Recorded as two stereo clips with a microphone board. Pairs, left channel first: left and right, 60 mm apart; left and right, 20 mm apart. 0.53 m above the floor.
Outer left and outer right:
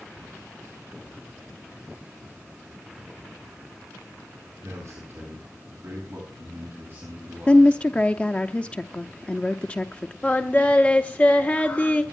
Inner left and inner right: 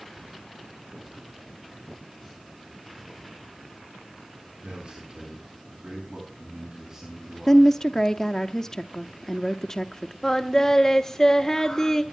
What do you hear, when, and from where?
4.6 s a man speaking: 50° right (ahead or behind), 6 m; by 7.8 s 25° right (ahead or behind), 6.5 m
7.5 s a woman speaking: 20° left (ahead or behind), 0.6 m
10.2 s singing: 25° left (ahead or behind), 1.8 m